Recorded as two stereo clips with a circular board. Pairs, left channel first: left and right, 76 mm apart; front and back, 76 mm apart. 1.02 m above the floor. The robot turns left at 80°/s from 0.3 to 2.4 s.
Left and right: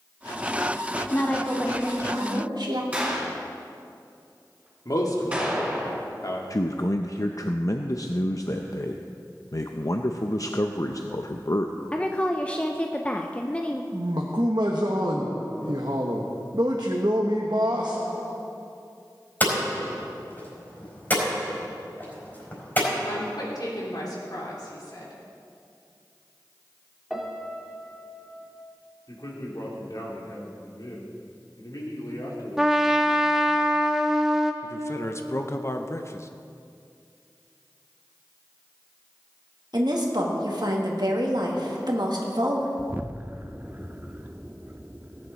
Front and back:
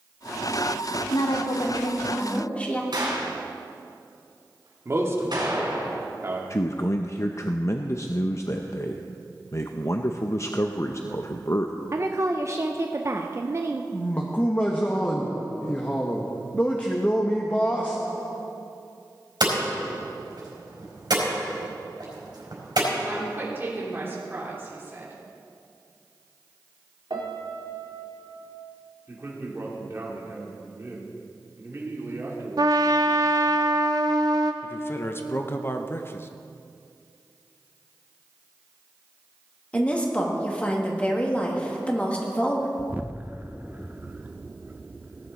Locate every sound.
1.1 s a woman speaking: 35° left, 2 m; by 2.8 s 70° right, 2 m
2.9 s a gunshot: 165° right, 4 m
4.8 s a man speaking: 130° left, 1.9 m
6.5 s a man speaking: 50° left, 0.5 m
11.9 s a woman speaking: 155° left, 0.7 m
13.9 s a man speaking: 70° right, 1.0 m
19.4 s hammering: 155° left, 4.5 m
23.1 s a woman speaking: 120° left, 3 m
27.1 s a piano: 175° right, 1.7 m
29.1 s a man speaking: 125° left, 2.5 m
32.6 s a trumpet: 170° right, 0.7 m
34.6 s a man speaking: 50° left, 0.7 m
39.7 s a woman speaking: 70° right, 1.8 m
42.8 s an explosion: 130° right, 0.6 m